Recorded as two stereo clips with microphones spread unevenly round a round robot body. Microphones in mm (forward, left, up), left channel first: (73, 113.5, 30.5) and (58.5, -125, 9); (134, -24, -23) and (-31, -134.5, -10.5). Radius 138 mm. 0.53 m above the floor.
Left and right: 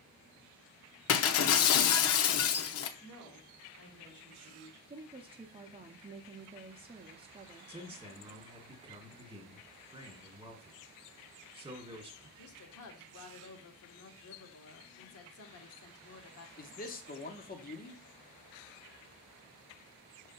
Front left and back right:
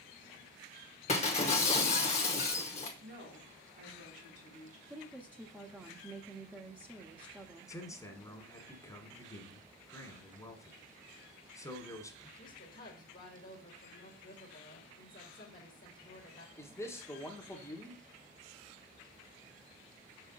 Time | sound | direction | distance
1.1 | breaking glass | 90° left | 0.7 m
3.0 | a woman speaking | 145° right | 3.5 m
4.9 | a woman speaking | 65° right | 0.8 m
7.7 | a man speaking | 30° right | 1.4 m
12.4 | a woman speaking | 85° left | 1.3 m
16.6 | a man speaking | 95° left | 0.9 m